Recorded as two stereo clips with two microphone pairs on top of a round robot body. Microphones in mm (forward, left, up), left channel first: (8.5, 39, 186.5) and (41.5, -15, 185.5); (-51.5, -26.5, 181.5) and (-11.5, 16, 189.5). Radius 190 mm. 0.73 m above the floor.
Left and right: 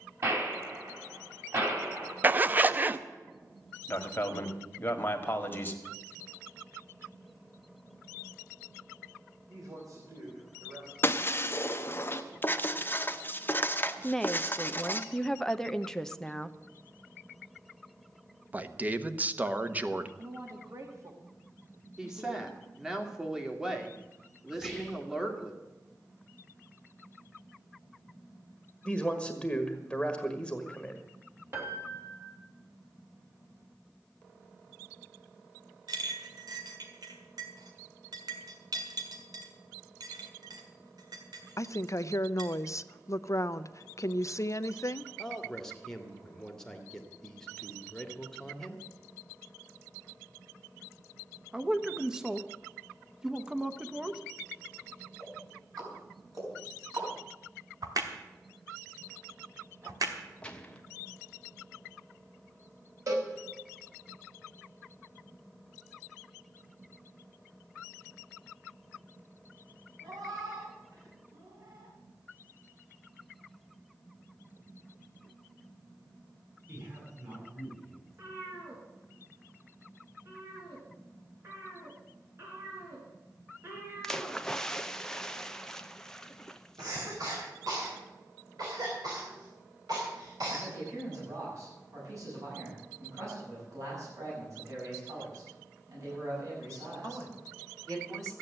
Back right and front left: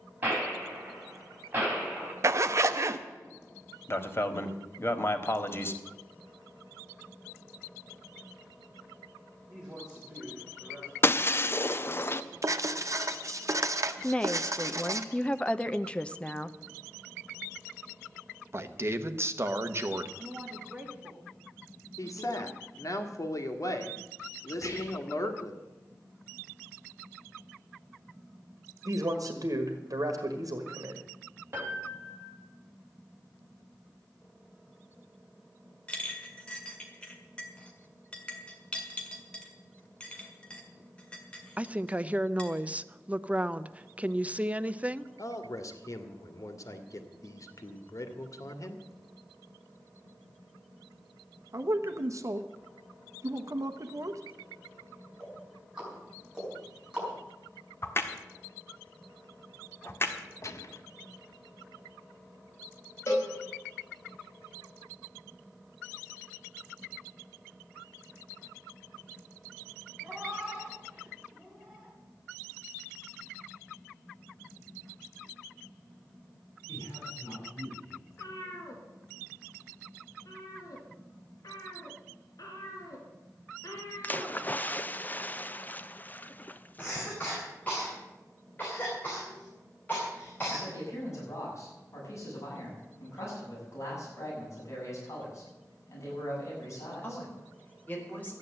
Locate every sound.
0.2 s a gunshot: 15° right, 4.5 m
2.2 s a zipper: 5° left, 0.6 m
3.9 s a man speaking: straight behind, 1.7 m
9.5 s a man speaking: 35° right, 3.5 m
11.0 s breaking glass: 175° left, 0.7 m
12.4 s writing: 70° left, 1.2 m
14.0 s a woman speaking: 165° right, 0.9 m
18.5 s a man speaking: 5° left, 1.2 m
20.2 s a woman speaking: 25° right, 2.5 m
22.0 s a woman speaking: 135° right, 2.5 m
24.5 s whispering: 145° right, 2 m
28.9 s a man speaking: 40° left, 1.7 m
31.5 s a piano: 10° right, 2.5 m
35.9 s a clink: 60° right, 1.8 m
41.6 s a woman speaking: 115° left, 0.7 m
45.2 s a man speaking: 155° right, 1.9 m
51.5 s a man speaking: 20° left, 1.1 m
55.2 s ticking: 30° right, 5 m
57.8 s a crack: 85° right, 1.3 m
60.4 s a gunshot: 165° right, 1.2 m
63.1 s a cowbell: 95° right, 5.5 m
70.0 s a cat meowing: 25° right, 3 m
76.7 s a man speaking: 105° right, 8 m
78.1 s a cat meowing: 105° right, 4.5 m
84.0 s a splash: 160° right, 1.0 m
86.8 s a cough: 70° right, 4.5 m
90.5 s a man speaking: 95° right, 7 m
97.0 s a woman speaking: 75° right, 4.5 m